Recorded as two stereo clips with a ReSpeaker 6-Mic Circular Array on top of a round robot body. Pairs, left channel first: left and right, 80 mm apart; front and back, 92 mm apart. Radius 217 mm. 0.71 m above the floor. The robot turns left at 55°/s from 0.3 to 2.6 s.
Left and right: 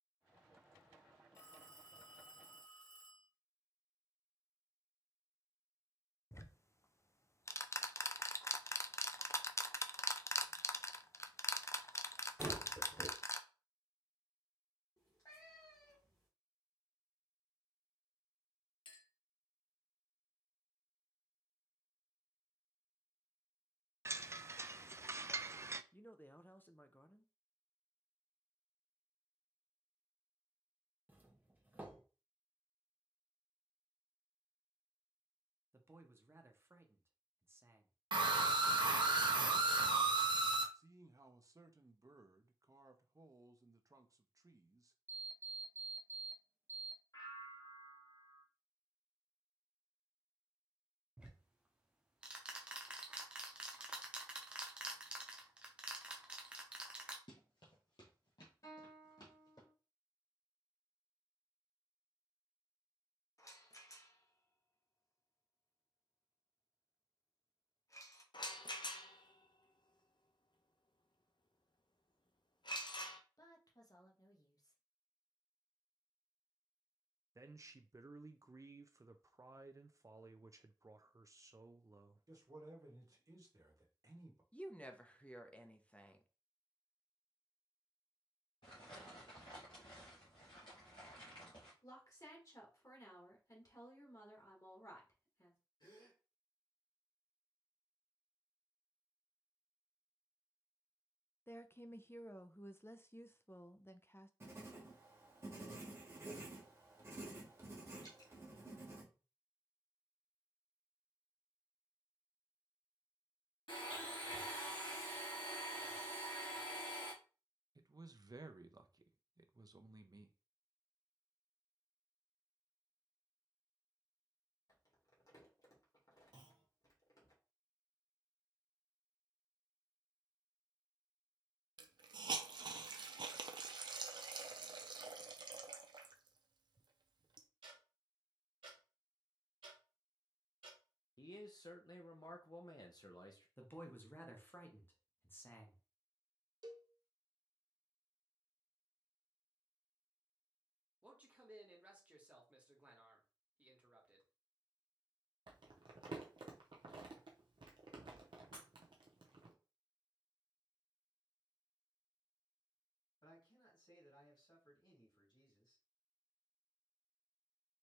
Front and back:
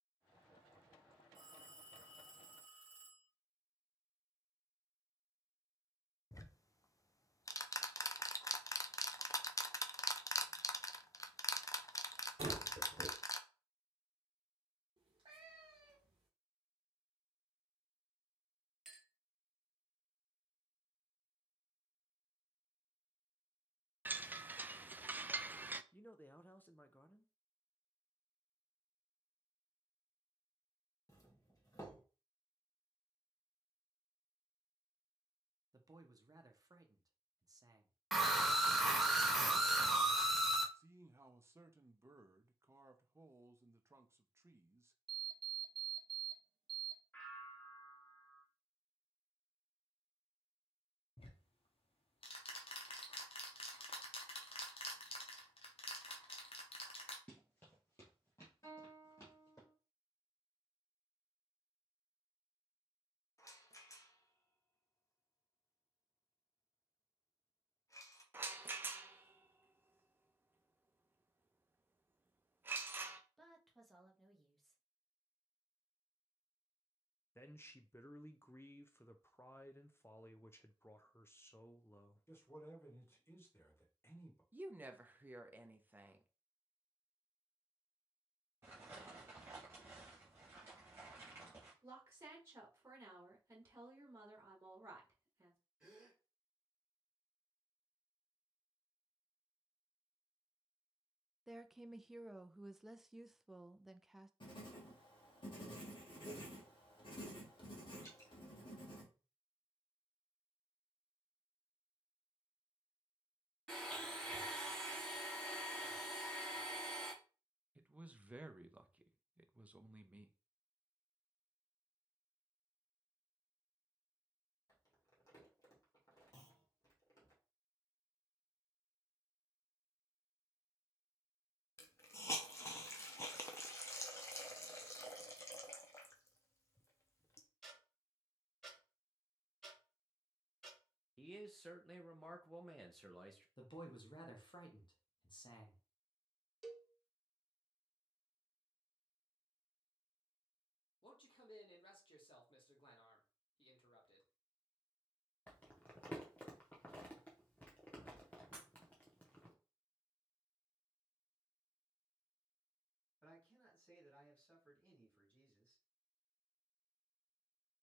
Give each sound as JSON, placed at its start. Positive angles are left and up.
{"t": 1.4, "sound": "a phone ringing", "azimuth_deg": 140, "distance_m": 1.8}
{"t": 6.3, "sound": "ticking", "azimuth_deg": 45, "distance_m": 0.6}
{"t": 12.4, "sound": "breathing", "azimuth_deg": -170, "distance_m": 0.8}
{"t": 15.0, "sound": "a cat meowing", "azimuth_deg": 145, "distance_m": 0.5}
{"t": 18.9, "sound": "a clink", "azimuth_deg": 95, "distance_m": 0.9}
{"t": 24.1, "sound": "a chime", "azimuth_deg": -120, "distance_m": 0.5}
{"t": 25.9, "sound": "a man speaking", "azimuth_deg": 50, "distance_m": 0.8}
{"t": 31.1, "sound": "a doorbell", "azimuth_deg": -30, "distance_m": 1.7}
{"t": 35.7, "sound": "a man speaking", "azimuth_deg": -140, "distance_m": 0.9}
{"t": 38.1, "sound": "a scream", "azimuth_deg": -90, "distance_m": 1.4}
{"t": 40.8, "sound": "a man speaking", "azimuth_deg": -125, "distance_m": 0.8}
{"t": 45.1, "sound": "an alarm clock", "azimuth_deg": -150, "distance_m": 0.5}
{"t": 47.1, "sound": "a bell", "azimuth_deg": 65, "distance_m": 2.0}
{"t": 51.2, "sound": "ticking", "azimuth_deg": -10, "distance_m": 0.5}
{"t": 57.3, "sound": "running footsteps", "azimuth_deg": 75, "distance_m": 0.9}
{"t": 58.6, "sound": "a guitar", "azimuth_deg": 50, "distance_m": 2.5}
{"t": 63.4, "sound": "a rattle", "azimuth_deg": 50, "distance_m": 1.1}
{"t": 68.3, "sound": "a rattle", "azimuth_deg": 110, "distance_m": 0.6}
{"t": 73.4, "sound": "a woman speaking", "azimuth_deg": 90, "distance_m": 1.5}
{"t": 77.3, "sound": "a man speaking", "azimuth_deg": -55, "distance_m": 0.7}
{"t": 82.3, "sound": "a man speaking", "azimuth_deg": -55, "distance_m": 1.8}
{"t": 84.5, "sound": "a woman speaking", "azimuth_deg": 140, "distance_m": 1.0}
{"t": 88.6, "sound": "crumpling", "azimuth_deg": 115, "distance_m": 0.6}
{"t": 91.8, "sound": "a woman speaking", "azimuth_deg": 125, "distance_m": 1.5}
{"t": 95.8, "sound": "a gasp", "azimuth_deg": 100, "distance_m": 2.5}
{"t": 101.5, "sound": "a woman speaking", "azimuth_deg": 95, "distance_m": 0.6}
{"t": 104.4, "sound": "writing", "azimuth_deg": -30, "distance_m": 1.6}
{"t": 108.0, "sound": "dripping", "azimuth_deg": 55, "distance_m": 3.0}
{"t": 113.7, "sound": "a blender", "azimuth_deg": 80, "distance_m": 2.0}
{"t": 117.8, "sound": "a man speaking", "azimuth_deg": -110, "distance_m": 0.8}
{"t": 124.7, "sound": "crumpling", "azimuth_deg": 50, "distance_m": 2.5}
{"t": 126.3, "sound": "a clunk", "azimuth_deg": -55, "distance_m": 1.1}
{"t": 131.8, "sound": "a hiss", "azimuth_deg": -60, "distance_m": 0.5}
{"t": 137.6, "sound": "ticking", "azimuth_deg": -85, "distance_m": 0.8}
{"t": 141.2, "sound": "a man speaking", "azimuth_deg": 85, "distance_m": 0.8}
{"t": 143.6, "sound": "a man speaking", "azimuth_deg": 30, "distance_m": 1.2}
{"t": 146.6, "sound": "a cowbell", "azimuth_deg": -90, "distance_m": 1.0}
{"t": 151.0, "sound": "a man speaking", "azimuth_deg": -15, "distance_m": 1.8}
{"t": 155.5, "sound": "crumpling", "azimuth_deg": -75, "distance_m": 0.6}
{"t": 158.5, "sound": "breaking glass", "azimuth_deg": 110, "distance_m": 2.0}
{"t": 163.2, "sound": "a man speaking", "azimuth_deg": 70, "distance_m": 2.5}